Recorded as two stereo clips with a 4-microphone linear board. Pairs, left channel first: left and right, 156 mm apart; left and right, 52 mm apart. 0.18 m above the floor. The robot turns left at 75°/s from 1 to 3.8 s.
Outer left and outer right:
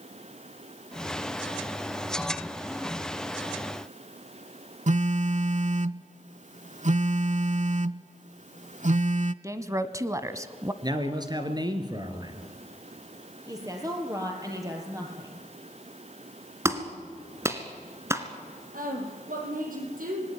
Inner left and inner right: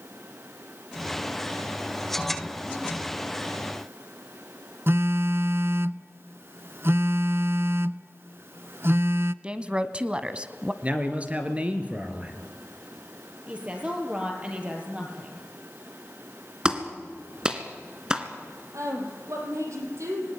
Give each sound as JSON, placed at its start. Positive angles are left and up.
{"t": 4.9, "sound": "a phone buzzing", "side_deg": -55, "distance_m": 0.6}
{"t": 9.4, "sound": "a woman speaking", "side_deg": -20, "distance_m": 1.0}
{"t": 10.8, "sound": "a man speaking", "side_deg": -30, "distance_m": 3.0}
{"t": 13.5, "sound": "a woman speaking", "side_deg": -25, "distance_m": 5.5}
{"t": 16.6, "sound": "a clap", "side_deg": -20, "distance_m": 2.0}
{"t": 18.7, "sound": "a woman speaking", "side_deg": -70, "distance_m": 6.5}